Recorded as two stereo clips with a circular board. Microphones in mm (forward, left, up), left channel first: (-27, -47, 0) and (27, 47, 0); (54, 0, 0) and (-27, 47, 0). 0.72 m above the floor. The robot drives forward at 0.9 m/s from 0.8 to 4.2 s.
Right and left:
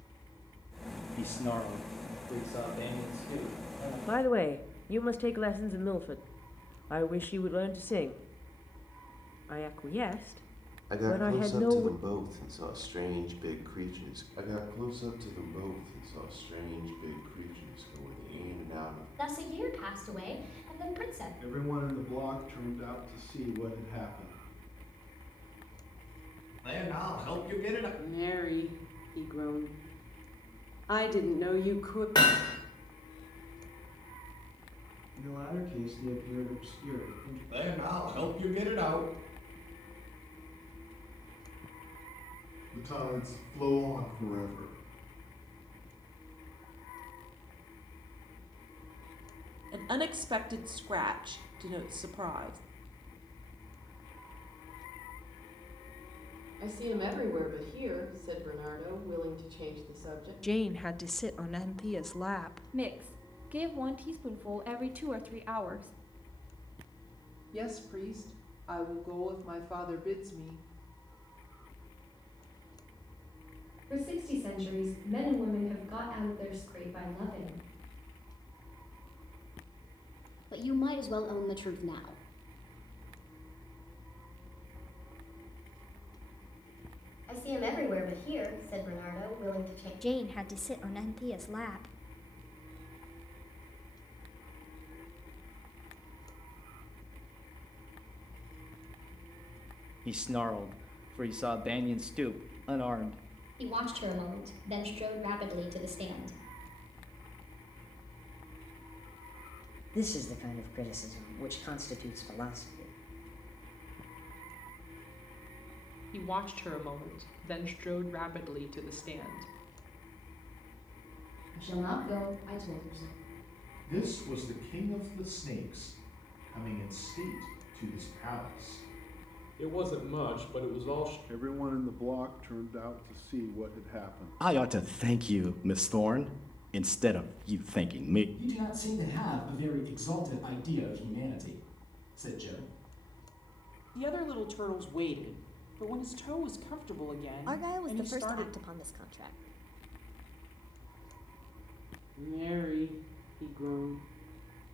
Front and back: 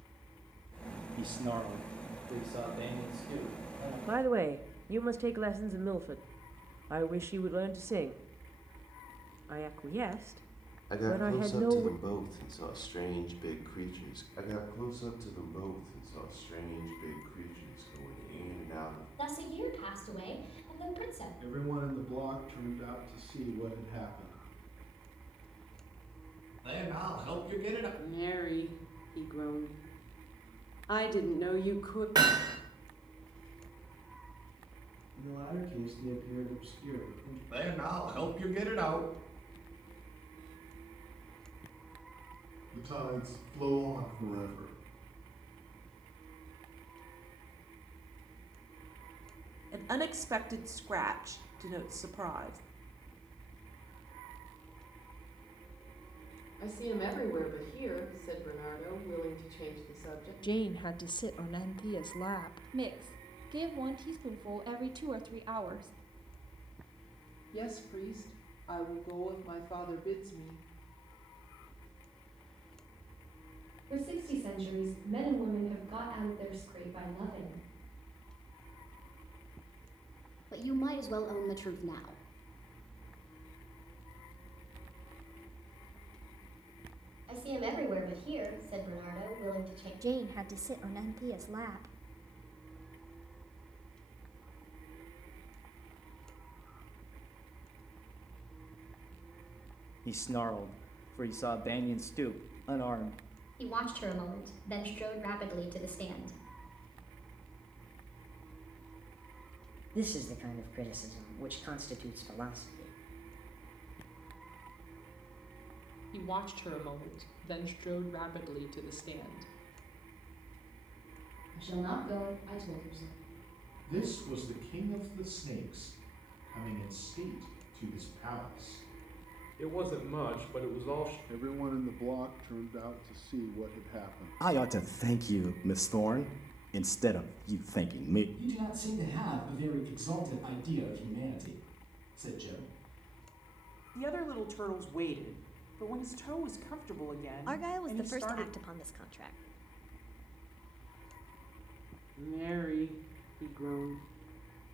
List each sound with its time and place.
1.2 s a man speaking: 170° left, 0.9 m; by 4.0 s straight behind, 3.5 m
4.1 s a woman speaking: 175° right, 0.5 m
10.9 s a man speaking: 10° left, 2.0 m
14.4 s a man speaking: 25° left, 3 m
19.2 s a woman speaking: 20° right, 4 m
21.4 s a man speaking: 160° left, 5 m
26.6 s a man speaking: 160° left, 5.5 m
28.0 s a woman speaking: 65° right, 1.7 m
32.1 s hammering: 170° right, 2.5 m
35.2 s a man speaking: 145° left, 7 m
37.5 s a man speaking: 65° left, 3.5 m
42.7 s a man speaking: 170° left, 6.5 m
49.7 s a woman speaking: 95° left, 1.1 m
56.6 s a woman speaking: 25° left, 3 m
60.4 s a woman speaking: 35° right, 0.6 m
62.7 s a woman speaking: 130° left, 1.2 m
67.5 s a woman speaking: 30° right, 1.4 m
73.9 s a woman speaking: 145° left, 4 m
80.5 s a woman speaking: 80° right, 1.2 m
87.3 s a woman speaking: 165° left, 4 m
90.0 s a woman speaking: 155° left, 1.0 m
100.0 s a man speaking: 15° right, 0.6 m
103.6 s a woman speaking: 45° left, 3 m
110.0 s a man speaking: 160° right, 1.2 m
116.1 s a woman speaking: 45° right, 1.6 m
121.5 s a woman speaking: 165° left, 6 m
123.9 s a man speaking: 165° left, 5.5 m
129.6 s a man speaking: 100° right, 1.8 m
131.3 s a man speaking: 125° left, 0.7 m
134.4 s a man speaking: 15° right, 0.6 m
138.4 s a man speaking: 175° right, 5.5 m
143.9 s a woman speaking: 90° right, 1.6 m
147.5 s a woman speaking: 45° left, 0.6 m
152.2 s a woman speaking: 80° left, 1.2 m